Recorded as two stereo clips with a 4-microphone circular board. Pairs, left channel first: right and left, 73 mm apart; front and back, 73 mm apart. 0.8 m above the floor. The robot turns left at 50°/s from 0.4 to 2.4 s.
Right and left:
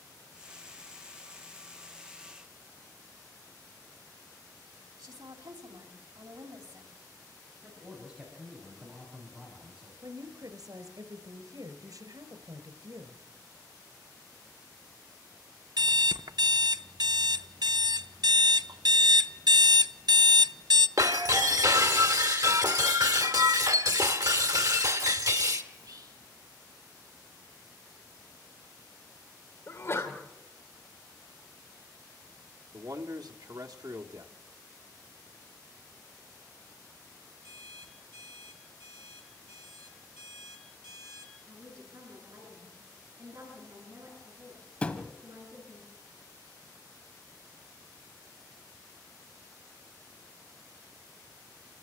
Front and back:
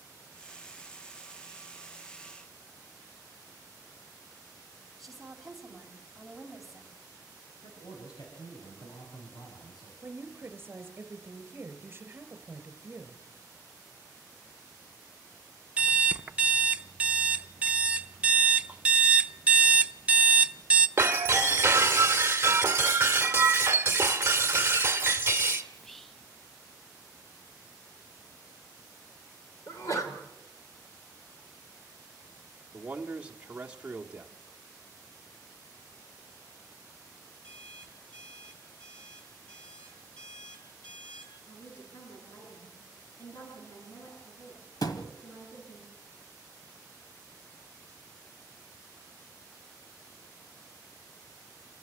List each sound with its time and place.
5.0 s a woman speaking: 90° left, 4.5 m
7.6 s a man speaking: 15° left, 5.5 m
10.0 s a woman speaking: 120° left, 3 m
15.8 s an alarm clock: 110° left, 0.6 m
21.0 s breaking glass: 125° left, 1.5 m
25.7 s whispering: 85° left, 0.6 m
29.7 s a sneeze: 35° right, 2.5 m
32.7 s a man speaking: 110° left, 1.7 m
37.4 s an alarm clock: 75° left, 3.5 m
41.5 s a woman speaking: 45° left, 9.5 m
44.8 s a thud: 15° right, 1.6 m